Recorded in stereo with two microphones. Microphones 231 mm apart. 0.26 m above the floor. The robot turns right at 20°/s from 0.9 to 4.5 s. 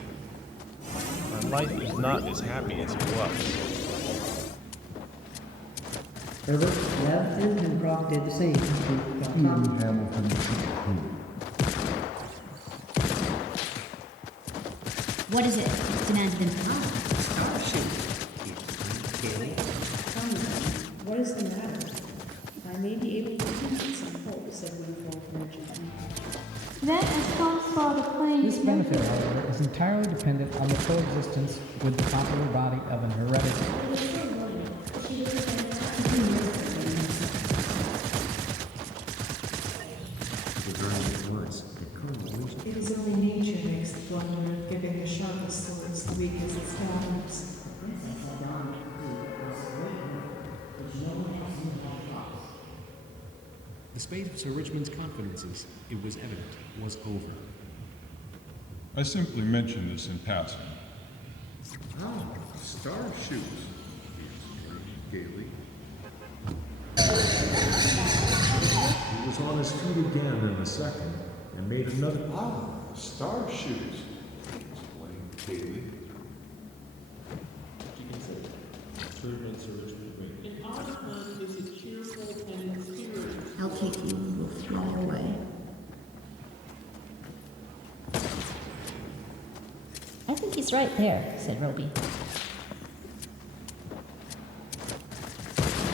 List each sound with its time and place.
1.3 s a man speaking: 10° right (ahead or behind), 0.9 m; by 3.6 s 5° left (ahead or behind), 0.9 m
6.5 s a man speaking: 40° left (ahead or behind), 4 m
8.7 s a man speaking: 15° left (ahead or behind), 1.6 m
15.3 s a woman speaking: 35° right (ahead or behind), 1.9 m
16.6 s a man speaking: 50° right (ahead or behind), 3 m
20.1 s a woman speaking: 30° left (ahead or behind), 6 m
26.8 s a woman speaking: 10° right (ahead or behind), 2.5 m
28.4 s a man speaking: 40° right (ahead or behind), 1.1 m
33.8 s a woman speaking: 40° right (ahead or behind), 6.5 m
36.0 s a woman speaking: 35° right (ahead or behind), 3 m
40.6 s a man speaking: 60° left (ahead or behind), 3 m
42.6 s a woman speaking: 55° left (ahead or behind), 6.5 m
47.6 s a man speaking: 50° left (ahead or behind), 7 m
53.9 s a man speaking: 35° right (ahead or behind), 1.7 m
58.9 s a man speaking: 45° left (ahead or behind), 1.4 m
61.9 s a man speaking: 75° left (ahead or behind), 3.5 m
67.0 s a bird: 20° right (ahead or behind), 1.9 m
69.0 s a man speaking: 15° left (ahead or behind), 3.5 m
72.3 s a man speaking: centre (ahead or behind), 6.5 m
78.0 s a man speaking: 65° left (ahead or behind), 6 m
80.4 s a woman speaking: 25° left (ahead or behind), 7 m
83.6 s a woman speaking: 70° right (ahead or behind), 3 m
90.3 s a woman speaking: 25° right (ahead or behind), 1.1 m